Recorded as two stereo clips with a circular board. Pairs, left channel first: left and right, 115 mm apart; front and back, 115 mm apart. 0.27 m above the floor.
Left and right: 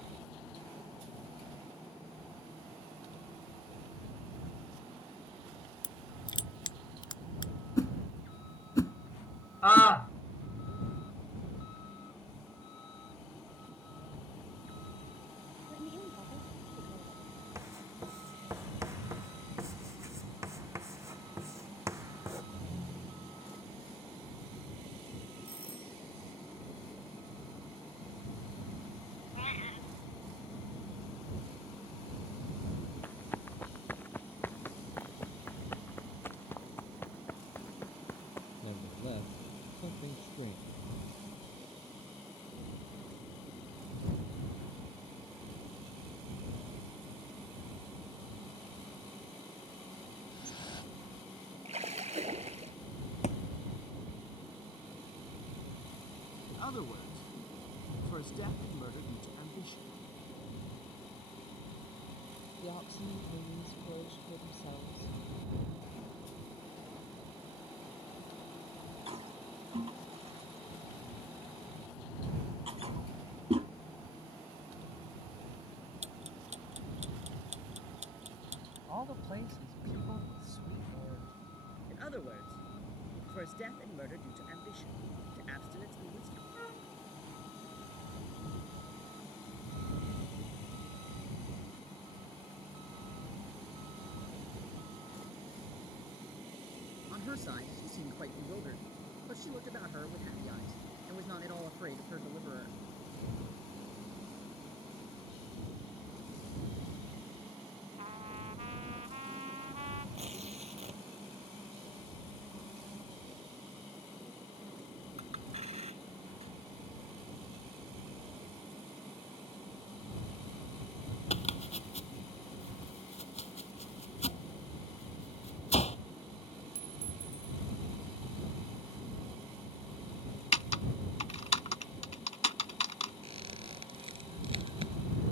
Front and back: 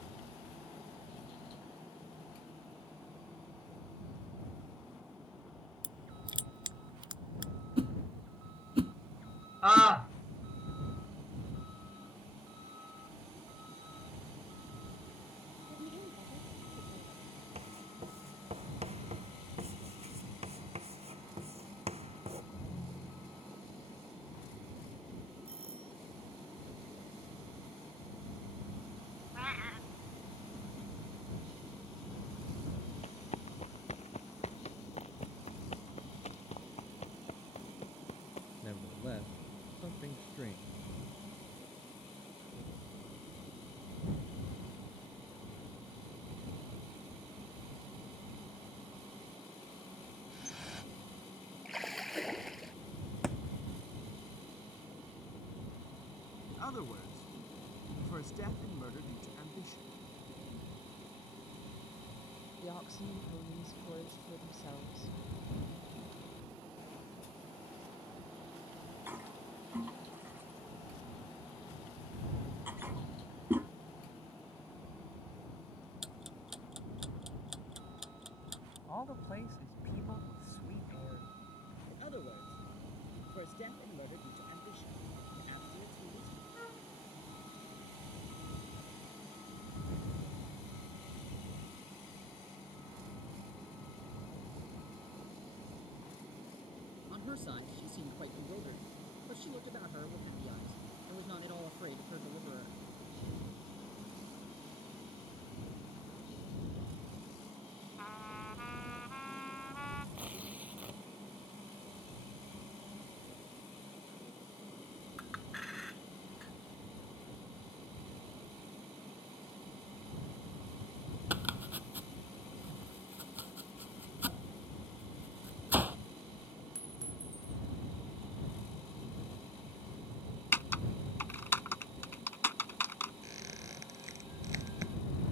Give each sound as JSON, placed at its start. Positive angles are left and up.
{"t": 5.8, "sound": "crushing", "azimuth_deg": 135}
{"t": 7.8, "sound": "a whoosh", "azimuth_deg": 150}
{"t": 9.6, "sound": "a scream", "azimuth_deg": 120}
{"t": 15.7, "sound": "a woman speaking", "azimuth_deg": -170}
{"t": 17.6, "sound": "writing", "azimuth_deg": -155}
{"t": 22.5, "sound": "a ringtone", "azimuth_deg": 10}
{"t": 25.4, "sound": "a doorbell", "azimuth_deg": -160}
{"t": 29.4, "sound": "a cat meowing", "azimuth_deg": 100}
{"t": 33.0, "sound": "running footsteps", "azimuth_deg": 15}
{"t": 38.6, "sound": "a man speaking", "azimuth_deg": 75}
{"t": 50.3, "sound": "dripping", "azimuth_deg": 95}
{"t": 51.6, "sound": "a splash", "azimuth_deg": -90}
{"t": 53.2, "sound": "a thud", "azimuth_deg": 90}
{"t": 56.5, "sound": "a man speaking", "azimuth_deg": 55}
{"t": 62.6, "sound": "a woman speaking", "azimuth_deg": 60}
{"t": 69.1, "sound": "a toilet flushing", "azimuth_deg": -110}
{"t": 76.0, "sound": "ticking", "azimuth_deg": -95}
{"t": 78.9, "sound": "a man speaking", "azimuth_deg": -55}
{"t": 81.9, "sound": "a man speaking", "azimuth_deg": 5}
{"t": 86.5, "sound": "a flute", "azimuth_deg": 45}
{"t": 97.1, "sound": "a man speaking", "azimuth_deg": -145}
{"t": 108.0, "sound": "a trumpet", "azimuth_deg": -85}
{"t": 110.2, "sound": "tearing paper", "azimuth_deg": -105}
{"t": 115.2, "sound": "a clink", "azimuth_deg": -90}
{"t": 121.3, "sound": "chopping", "azimuth_deg": 105}
{"t": 126.8, "sound": "a clink", "azimuth_deg": 85}
{"t": 130.5, "sound": "typing on a keyboard", "azimuth_deg": 70}
{"t": 133.2, "sound": "a squeak", "azimuth_deg": -120}